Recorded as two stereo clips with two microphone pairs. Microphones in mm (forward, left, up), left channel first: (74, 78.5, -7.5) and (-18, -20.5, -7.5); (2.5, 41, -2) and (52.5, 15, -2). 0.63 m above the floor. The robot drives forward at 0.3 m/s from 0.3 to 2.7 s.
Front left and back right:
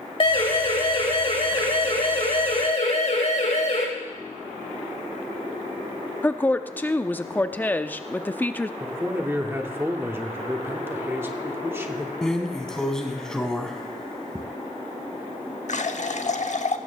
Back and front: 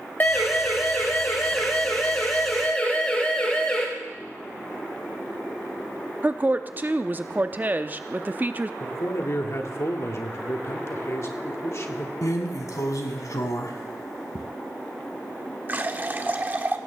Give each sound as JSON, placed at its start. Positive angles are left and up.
{"t": 0.2, "sound": "a siren", "azimuth_deg": 95, "distance_m": 4.5}
{"t": 6.2, "sound": "a woman speaking", "azimuth_deg": -15, "distance_m": 0.7}
{"t": 8.8, "sound": "a man speaking", "azimuth_deg": 155, "distance_m": 1.7}
{"t": 12.2, "sound": "a drawer", "azimuth_deg": 130, "distance_m": 1.9}
{"t": 15.7, "sound": "a running tap", "azimuth_deg": 25, "distance_m": 1.0}